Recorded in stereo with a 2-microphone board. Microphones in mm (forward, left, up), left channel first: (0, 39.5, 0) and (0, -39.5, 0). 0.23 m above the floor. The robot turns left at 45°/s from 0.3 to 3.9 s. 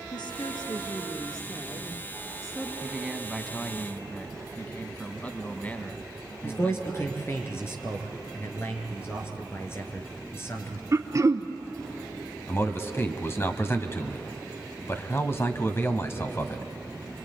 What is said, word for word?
He scarcely heard what he said, and suddenly he began by telling me that he came from Ludlow Manor. His voice became faint as he spoke, and at length, exhausted by his effort, he sunk into A mode of escape was now presented to me, but how was I to avail myself of it?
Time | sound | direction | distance
0.1 | a woman speaking | 100° left | 3 m
2.8 | a man speaking | 160° right | 1.5 m
6.4 | a man speaking | 30° left (ahead or behind) | 3 m
10.9 | throat clearing | 45° right (ahead or behind) | 1.0 m
12.5 | a man speaking | 30° left (ahead or behind) | 1.6 m